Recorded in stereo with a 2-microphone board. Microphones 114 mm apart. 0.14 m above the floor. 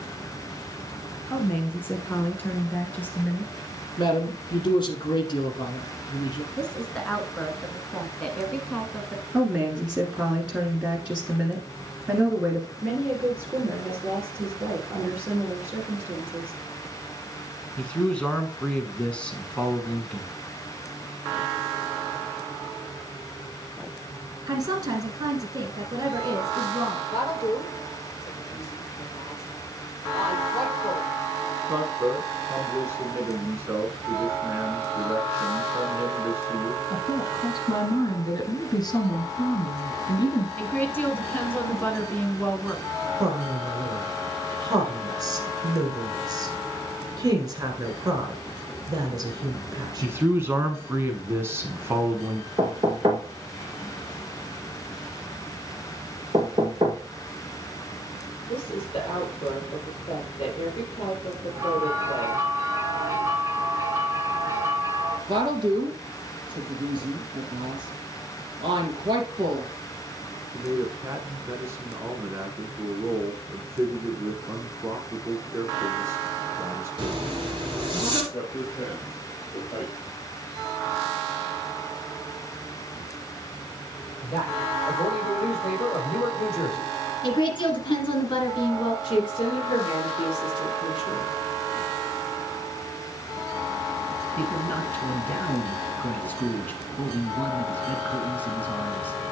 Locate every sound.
1.3 s a woman speaking: 20° left (ahead or behind), 1.1 m; by 3.5 s 15° left (ahead or behind), 1.7 m
4.0 s a man speaking: 45° left (ahead or behind), 1.5 m
6.6 s a woman speaking: 10° left (ahead or behind), 1.3 m
9.3 s a woman speaking: 10° right (ahead or behind), 1.6 m
12.8 s a woman speaking: 20° right (ahead or behind), 2.5 m
17.8 s a man speaking: 10° left (ahead or behind), 1.0 m
24.5 s a woman speaking: 35° right (ahead or behind), 1.9 m
27.1 s a woman speaking: 50° left (ahead or behind), 4 m
31.7 s a man speaking: 20° right (ahead or behind), 1.4 m
36.9 s a woman speaking: 35° left (ahead or behind), 1.9 m
40.6 s a woman speaking: 20° left (ahead or behind), 1.2 m
43.2 s a woman speaking: 35° right (ahead or behind), 1.7 m
50.0 s a man speaking: 20° right (ahead or behind), 1.1 m
52.6 s knocking: 45° right (ahead or behind), 2 m
58.5 s a woman speaking: 45° left (ahead or behind), 3 m
61.5 s a bell: 25° right (ahead or behind), 1.3 m
65.3 s a woman speaking: 45° right (ahead or behind), 2 m
70.5 s a man speaking: 25° right (ahead or behind), 1.4 m
77.0 s a zipper: 40° right (ahead or behind), 2.5 m
78.3 s a man speaking: 30° left (ahead or behind), 3.5 m
84.2 s a man speaking: 45° left (ahead or behind), 5 m
87.2 s a woman speaking: 45° left (ahead or behind), 2.5 m
89.0 s a woman speaking: 45° left (ahead or behind), 3 m
94.4 s a man speaking: 15° left (ahead or behind), 1.1 m